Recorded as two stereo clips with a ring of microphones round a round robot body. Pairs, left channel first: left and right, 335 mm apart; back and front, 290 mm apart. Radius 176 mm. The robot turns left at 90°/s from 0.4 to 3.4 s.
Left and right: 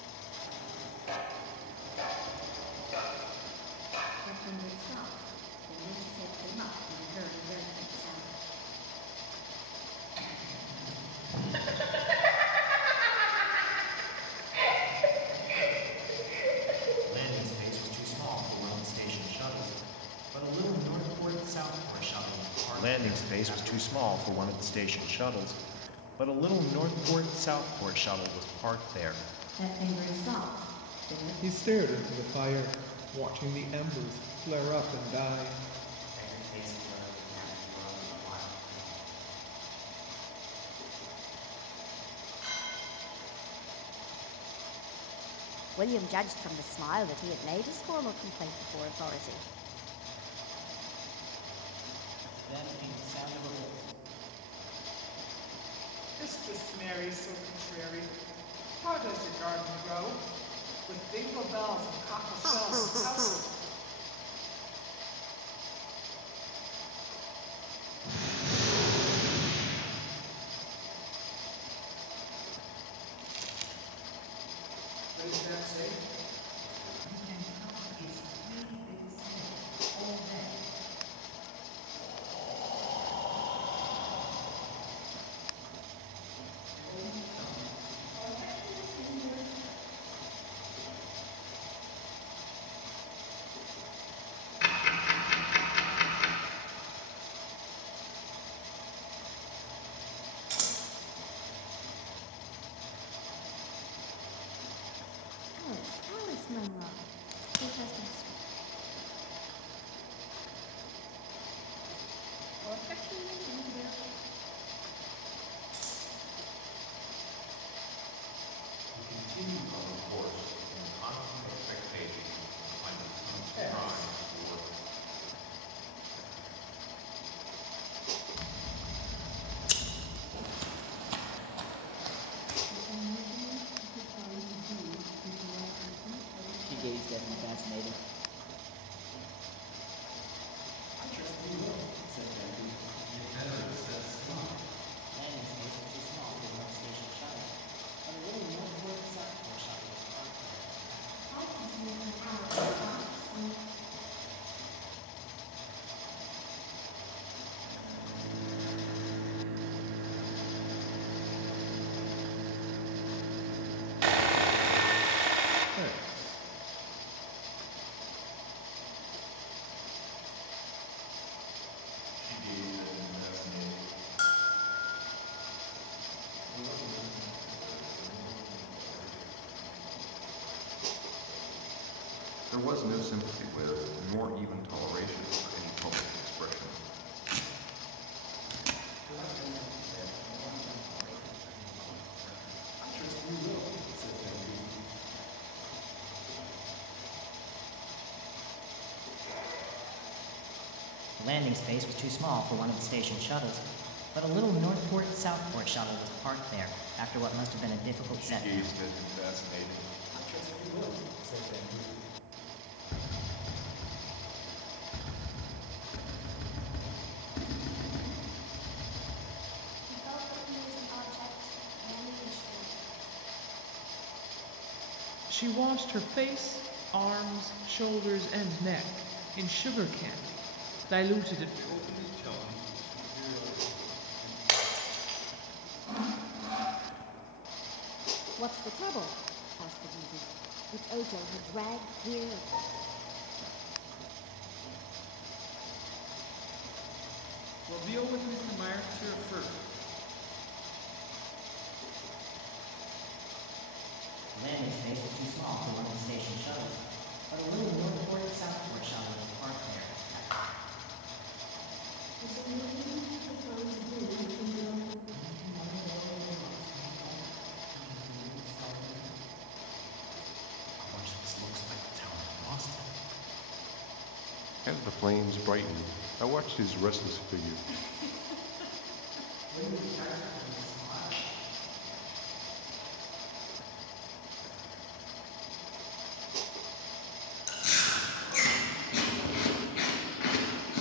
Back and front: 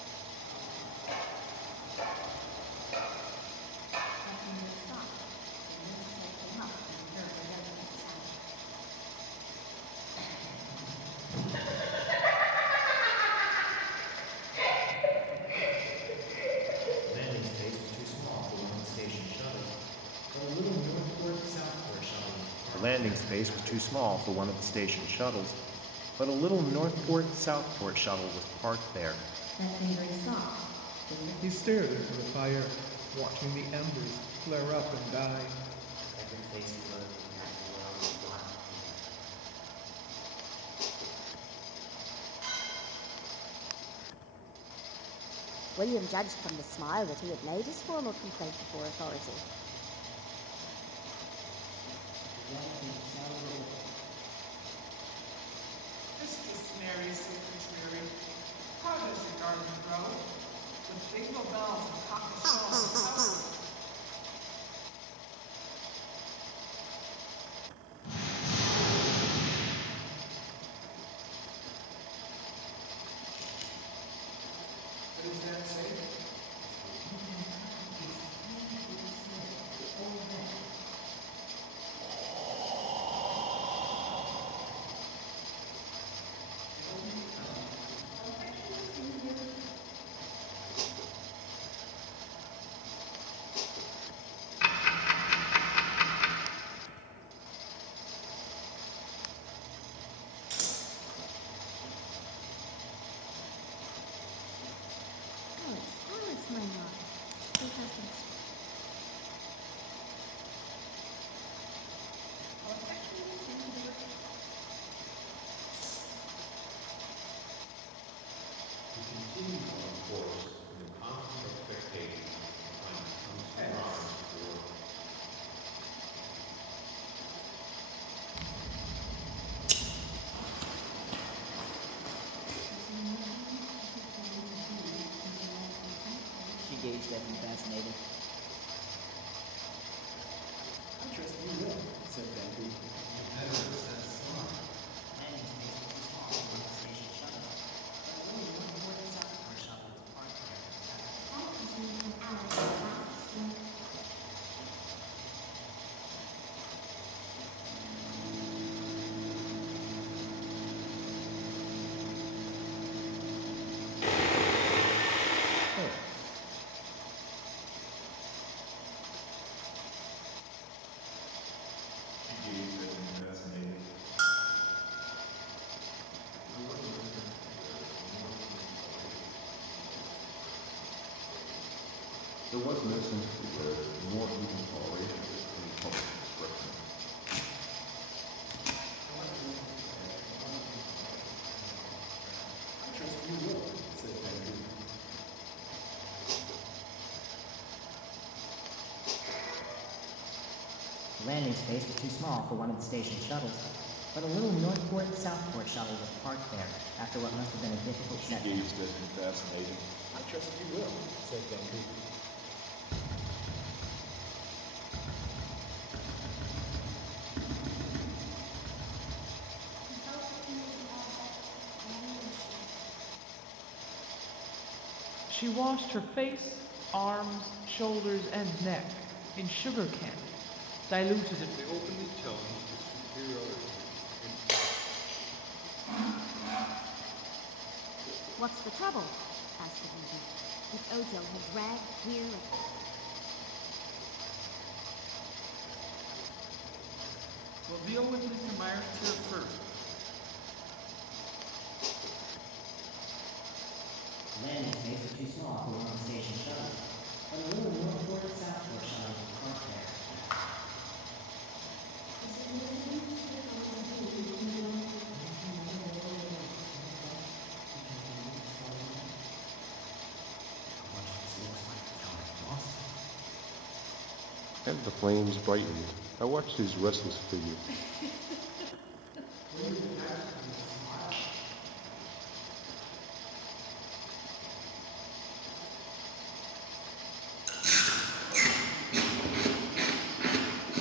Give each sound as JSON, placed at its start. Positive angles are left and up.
{"t": 1.1, "sound": "tapping", "azimuth_deg": -135, "distance_m": 5.5}
{"t": 4.2, "sound": "a woman speaking", "azimuth_deg": -150, "distance_m": 1.2}
{"t": 10.2, "sound": "laughter", "azimuth_deg": -100, "distance_m": 3.5}
{"t": 17.1, "sound": "a man speaking", "azimuth_deg": -120, "distance_m": 2.0}
{"t": 22.7, "sound": "a man speaking", "azimuth_deg": 80, "distance_m": 1.1}
{"t": 29.6, "sound": "a woman speaking", "azimuth_deg": 140, "distance_m": 1.6}
{"t": 31.4, "sound": "a woman speaking", "azimuth_deg": -40, "distance_m": 0.9}
{"t": 36.2, "sound": "a man speaking", "azimuth_deg": 75, "distance_m": 3.5}
{"t": 42.4, "sound": "a clink", "azimuth_deg": 0, "distance_m": 6.5}
{"t": 45.8, "sound": "a woman speaking", "azimuth_deg": 100, "distance_m": 0.5}
{"t": 52.2, "sound": "a man speaking", "azimuth_deg": -100, "distance_m": 2.0}
{"t": 56.2, "sound": "a woman speaking", "azimuth_deg": 0, "distance_m": 2.5}
{"t": 62.4, "sound": "laughter", "azimuth_deg": -10, "distance_m": 0.5}
{"t": 68.0, "sound": "an explosion", "azimuth_deg": -150, "distance_m": 5.0}
{"t": 73.2, "sound": "crumpling", "azimuth_deg": -125, "distance_m": 0.8}
{"t": 75.2, "sound": "a man speaking", "azimuth_deg": -40, "distance_m": 3.0}
{"t": 77.0, "sound": "a man speaking", "azimuth_deg": -125, "distance_m": 4.5}
{"t": 82.0, "sound": "breathing", "azimuth_deg": 50, "distance_m": 0.6}
{"t": 86.7, "sound": "a man speaking", "azimuth_deg": -120, "distance_m": 6.0}
{"t": 88.2, "sound": "a woman speaking", "azimuth_deg": 170, "distance_m": 6.0}
{"t": 94.6, "sound": "ticking", "azimuth_deg": 150, "distance_m": 1.4}
{"t": 100.5, "sound": "scissors", "azimuth_deg": -55, "distance_m": 1.5}
{"t": 105.6, "sound": "a woman speaking", "azimuth_deg": 145, "distance_m": 0.9}
{"t": 107.3, "sound": "a crack", "azimuth_deg": 45, "distance_m": 1.0}
{"t": 112.6, "sound": "a woman speaking", "azimuth_deg": 0, "distance_m": 1.8}
{"t": 115.7, "sound": "scissors", "azimuth_deg": -105, "distance_m": 2.5}
{"t": 119.0, "sound": "a man speaking", "azimuth_deg": -70, "distance_m": 3.0}
{"t": 123.6, "sound": "a man speaking", "azimuth_deg": 155, "distance_m": 3.5}
{"t": 128.3, "sound": "scissors", "azimuth_deg": 60, "distance_m": 1.2}
{"t": 130.3, "sound": "footsteps", "azimuth_deg": -25, "distance_m": 1.3}
{"t": 132.7, "sound": "a woman speaking", "azimuth_deg": -15, "distance_m": 1.5}
{"t": 136.6, "sound": "a man speaking", "azimuth_deg": -35, "distance_m": 0.7}
{"t": 141.0, "sound": "a man speaking", "azimuth_deg": 60, "distance_m": 2.0}
{"t": 143.1, "sound": "a man speaking", "azimuth_deg": -35, "distance_m": 4.5}
{"t": 145.1, "sound": "a man speaking", "azimuth_deg": -165, "distance_m": 2.0}
{"t": 151.2, "sound": "a woman speaking", "azimuth_deg": 10, "distance_m": 6.5}
{"t": 152.5, "sound": "a door slam", "azimuth_deg": 15, "distance_m": 3.0}
{"t": 157.7, "sound": "a microwave", "azimuth_deg": -75, "distance_m": 1.0}
{"t": 164.0, "sound": "sawing", "azimuth_deg": -110, "distance_m": 0.9}
{"t": 165.8, "sound": "a man speaking", "azimuth_deg": -60, "distance_m": 0.7}
{"t": 172.2, "sound": "a man speaking", "azimuth_deg": -130, "distance_m": 3.5}
{"t": 174.2, "sound": "a bell", "azimuth_deg": 25, "distance_m": 2.5}
{"t": 176.5, "sound": "a man speaking", "azimuth_deg": -160, "distance_m": 5.5}
{"t": 182.5, "sound": "a man speaking", "azimuth_deg": -110, "distance_m": 1.4}
{"t": 185.8, "sound": "tearing paper", "azimuth_deg": -135, "distance_m": 0.8}
{"t": 189.1, "sound": "a man speaking", "azimuth_deg": 180, "distance_m": 6.0}
{"t": 192.8, "sound": "a man speaking", "azimuth_deg": 130, "distance_m": 2.5}
{"t": 199.2, "sound": "a squeak", "azimuth_deg": 15, "distance_m": 3.0}
{"t": 201.2, "sound": "a man speaking", "azimuth_deg": -100, "distance_m": 0.9}
{"t": 208.2, "sound": "a man speaking", "azimuth_deg": 75, "distance_m": 1.4}
{"t": 210.1, "sound": "a man speaking", "azimuth_deg": 95, "distance_m": 2.5}
{"t": 212.9, "sound": "tapping", "azimuth_deg": 40, "distance_m": 3.0}
{"t": 219.9, "sound": "a woman speaking", "azimuth_deg": -75, "distance_m": 2.0}
{"t": 225.3, "sound": "a woman speaking", "azimuth_deg": -100, "distance_m": 0.8}
{"t": 231.6, "sound": "a man speaking", "azimuth_deg": 90, "distance_m": 2.5}
{"t": 234.5, "sound": "breaking glass", "azimuth_deg": -110, "distance_m": 1.9}
{"t": 235.8, "sound": "sawing", "azimuth_deg": -10, "distance_m": 3.0}
{"t": 238.4, "sound": "a woman speaking", "azimuth_deg": 160, "distance_m": 0.5}
{"t": 242.5, "sound": "a piano", "azimuth_deg": 35, "distance_m": 2.0}
{"t": 247.7, "sound": "a man speaking", "azimuth_deg": 35, "distance_m": 1.6}
{"t": 254.3, "sound": "a man speaking", "azimuth_deg": -115, "distance_m": 1.6}
{"t": 260.3, "sound": "a clap", "azimuth_deg": 165, "distance_m": 3.0}
{"t": 262.2, "sound": "a woman speaking", "azimuth_deg": 160, "distance_m": 4.5}
{"t": 265.1, "sound": "a man speaking", "azimuth_deg": -65, "distance_m": 3.5}
{"t": 270.8, "sound": "a man speaking", "azimuth_deg": -95, "distance_m": 1.9}
{"t": 274.7, "sound": "a man speaking", "azimuth_deg": 75, "distance_m": 0.8}
{"t": 277.7, "sound": "a giggle", "azimuth_deg": 120, "distance_m": 1.7}
{"t": 279.5, "sound": "a woman speaking", "azimuth_deg": -135, "distance_m": 6.5}
{"t": 281.1, "sound": "a squeak", "azimuth_deg": 35, "distance_m": 6.0}
{"t": 287.5, "sound": "chewing", "azimuth_deg": 55, "distance_m": 3.0}